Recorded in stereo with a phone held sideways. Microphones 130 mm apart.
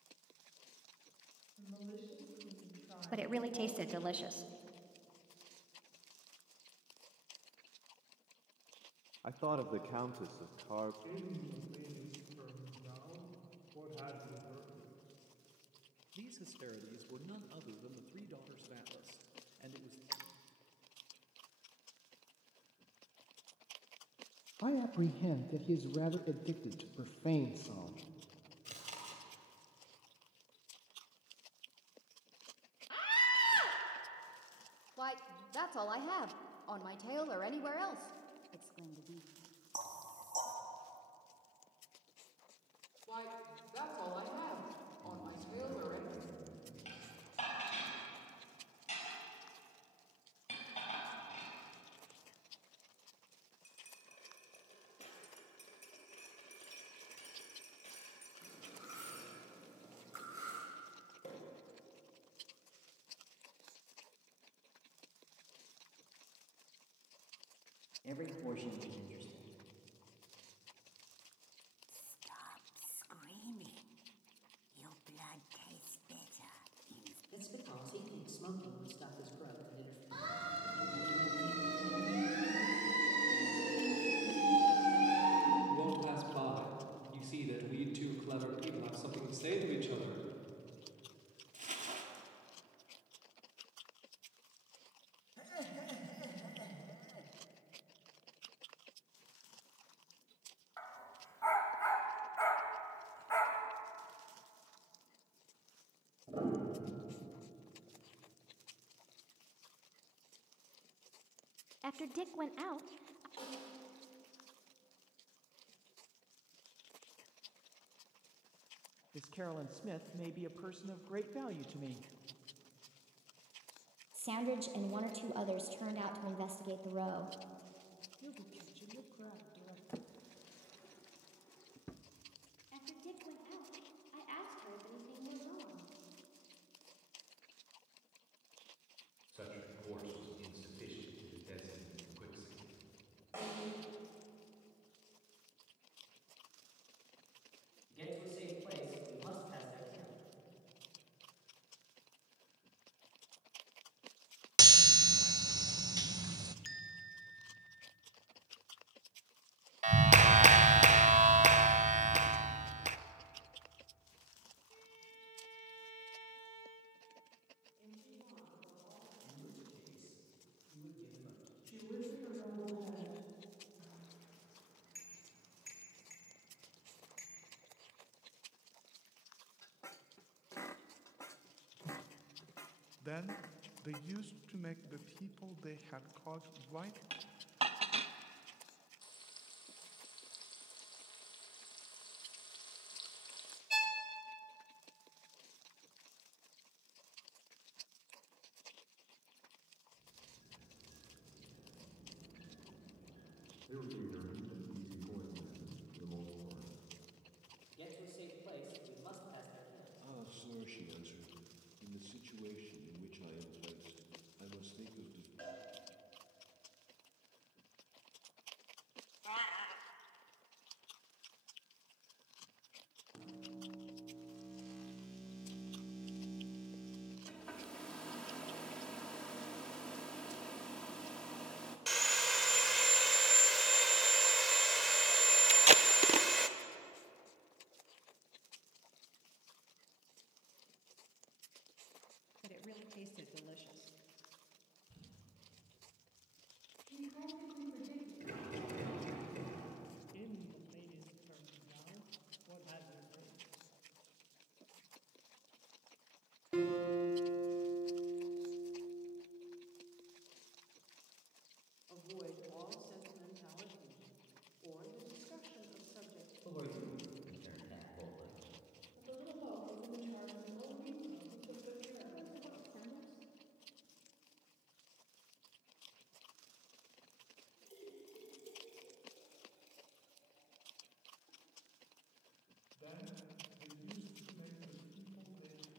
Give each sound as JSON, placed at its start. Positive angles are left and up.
{"t": 1.6, "sound": "a woman speaking", "side_deg": 5, "distance_m": 7.0}
{"t": 3.1, "sound": "a woman speaking", "side_deg": -10, "distance_m": 1.1}
{"t": 9.2, "sound": "a man speaking", "side_deg": -55, "distance_m": 0.6}
{"t": 11.0, "sound": "a woman speaking", "side_deg": -30, "distance_m": 4.0}
{"t": 16.1, "sound": "a man speaking", "side_deg": -70, "distance_m": 1.1}
{"t": 20.1, "sound": "a splash", "side_deg": -25, "distance_m": 0.6}
{"t": 24.6, "sound": "a man speaking", "side_deg": 50, "distance_m": 0.6}
{"t": 28.6, "sound": "chewing", "side_deg": -70, "distance_m": 2.5}
{"t": 32.9, "sound": "a scream", "side_deg": 35, "distance_m": 1.2}
{"t": 35.0, "sound": "a woman speaking", "side_deg": 35, "distance_m": 1.1}
{"t": 39.7, "sound": "knocking", "side_deg": -75, "distance_m": 2.0}
{"t": 43.1, "sound": "a woman speaking", "side_deg": 35, "distance_m": 3.5}
{"t": 45.0, "sound": "a man speaking", "side_deg": 85, "distance_m": 8.5}
{"t": 46.9, "sound": "dishes clattering", "side_deg": 65, "distance_m": 5.5}
{"t": 53.6, "sound": "cutlery clinking", "side_deg": 60, "distance_m": 3.5}
{"t": 58.4, "sound": "cutlery clinking", "side_deg": -25, "distance_m": 8.5}
{"t": 61.2, "sound": "a pop", "side_deg": 65, "distance_m": 6.0}
{"t": 68.0, "sound": "a man speaking", "side_deg": 70, "distance_m": 2.5}
{"t": 71.9, "sound": "whispering", "side_deg": 15, "distance_m": 0.6}
{"t": 77.3, "sound": "a man speaking", "side_deg": 40, "distance_m": 3.5}
{"t": 80.1, "sound": "a siren", "side_deg": -40, "distance_m": 4.0}
{"t": 85.7, "sound": "a man speaking", "side_deg": -70, "distance_m": 3.5}
{"t": 91.5, "sound": "crumpling", "side_deg": -70, "distance_m": 1.7}
{"t": 95.4, "sound": "laughter", "side_deg": 35, "distance_m": 3.0}
{"t": 100.8, "sound": "a dog barking", "side_deg": 25, "distance_m": 2.0}
{"t": 106.3, "sound": "a piano", "side_deg": -40, "distance_m": 4.5}
{"t": 111.8, "sound": "a woman speaking", "side_deg": -5, "distance_m": 0.7}
{"t": 113.4, "sound": "a snare drum", "side_deg": 45, "distance_m": 4.5}
{"t": 119.1, "sound": "a man speaking", "side_deg": -5, "distance_m": 0.7}
{"t": 124.1, "sound": "a woman speaking", "side_deg": -50, "distance_m": 1.1}
{"t": 128.2, "sound": "a woman speaking", "side_deg": 50, "distance_m": 1.8}
{"t": 129.9, "sound": "a drawer", "side_deg": 20, "distance_m": 0.6}
{"t": 132.7, "sound": "a woman speaking", "side_deg": 80, "distance_m": 3.0}
{"t": 139.3, "sound": "a man speaking", "side_deg": -10, "distance_m": 5.5}
{"t": 143.3, "sound": "a snare drum", "side_deg": -20, "distance_m": 8.5}
{"t": 147.9, "sound": "a man speaking", "side_deg": 5, "distance_m": 9.5}
{"t": 154.6, "sound": "a chime", "side_deg": -30, "distance_m": 0.7}
{"t": 156.7, "sound": "a bell", "side_deg": 0, "distance_m": 1.2}
{"t": 159.8, "sound": "a clap", "side_deg": -65, "distance_m": 0.7}
{"t": 164.7, "sound": "a violin", "side_deg": 60, "distance_m": 2.5}
{"t": 167.8, "sound": "a woman speaking", "side_deg": -80, "distance_m": 6.5}
{"t": 169.2, "sound": "a man speaking", "side_deg": 45, "distance_m": 7.5}
{"t": 171.6, "sound": "a woman speaking", "side_deg": 10, "distance_m": 7.5}
{"t": 173.8, "sound": "a bicycle bell", "side_deg": 0, "distance_m": 6.5}
{"t": 179.6, "sound": "a squeak", "side_deg": 25, "distance_m": 0.5}
{"t": 183.0, "sound": "a man speaking", "side_deg": 0, "distance_m": 0.9}
{"t": 187.1, "sound": "dishes clattering", "side_deg": -50, "distance_m": 0.7}
{"t": 189.0, "sound": "frying", "side_deg": 35, "distance_m": 1.4}
{"t": 193.7, "sound": "a violin", "side_deg": -5, "distance_m": 2.0}
{"t": 199.9, "sound": "a sliding door", "side_deg": -70, "distance_m": 4.5}
{"t": 203.7, "sound": "a man speaking", "side_deg": -35, "distance_m": 4.5}
{"t": 207.7, "sound": "a man speaking", "side_deg": 45, "distance_m": 4.5}
{"t": 210.0, "sound": "a man speaking", "side_deg": -70, "distance_m": 1.9}
{"t": 215.4, "sound": "a cowbell", "side_deg": 10, "distance_m": 6.0}
{"t": 219.2, "sound": "a cat meowing", "side_deg": 45, "distance_m": 0.9}
{"t": 223.1, "sound": "a microwave", "side_deg": 5, "distance_m": 3.0}
{"t": 227.3, "sound": "a hair dryer", "side_deg": 5, "distance_m": 1.6}
{"t": 231.9, "sound": "sawing", "side_deg": 0, "distance_m": 1.4}
{"t": 235.5, "sound": "tape being pulled", "side_deg": -60, "distance_m": 0.6}
{"t": 242.4, "sound": "a woman speaking", "side_deg": 75, "distance_m": 1.2}
{"t": 244.9, "sound": "crumpling", "side_deg": -40, "distance_m": 6.5}
{"t": 246.9, "sound": "a woman speaking", "side_deg": -20, "distance_m": 8.0}
{"t": 248.2, "sound": "a rattle", "side_deg": -80, "distance_m": 6.0}
{"t": 250.1, "sound": "a woman speaking", "side_deg": 80, "distance_m": 1.8}
{"t": 256.5, "sound": "a guitar", "side_deg": -10, "distance_m": 4.0}
{"t": 261.9, "sound": "a woman speaking", "side_deg": 10, "distance_m": 3.5}
{"t": 266.4, "sound": "a man speaking", "side_deg": 50, "distance_m": 5.0}
{"t": 269.0, "sound": "a woman speaking", "side_deg": -75, "distance_m": 5.5}
{"t": 272.0, "sound": "a woman speaking", "side_deg": 80, "distance_m": 1.9}
{"t": 277.6, "sound": "a splash", "side_deg": 60, "distance_m": 4.0}
{"t": 282.8, "sound": "a man speaking", "side_deg": 45, "distance_m": 5.5}